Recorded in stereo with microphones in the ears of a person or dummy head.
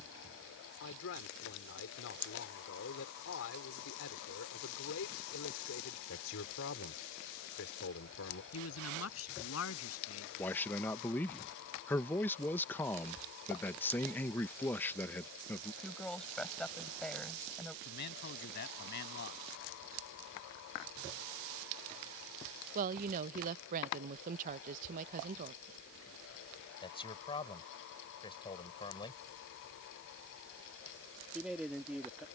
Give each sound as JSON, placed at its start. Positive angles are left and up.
{"t": 0.8, "sound": "a man speaking", "side_deg": 80}
{"t": 6.1, "sound": "a man speaking", "side_deg": 70}
{"t": 8.5, "sound": "a man speaking", "side_deg": 85}
{"t": 10.4, "sound": "a man speaking", "side_deg": 10}
{"t": 15.8, "sound": "a woman speaking", "side_deg": 5}
{"t": 17.9, "sound": "a man speaking", "side_deg": 60}
{"t": 22.8, "sound": "a woman speaking", "side_deg": -45}
{"t": 26.8, "sound": "a man speaking", "side_deg": 30}
{"t": 31.3, "sound": "a man speaking", "side_deg": 0}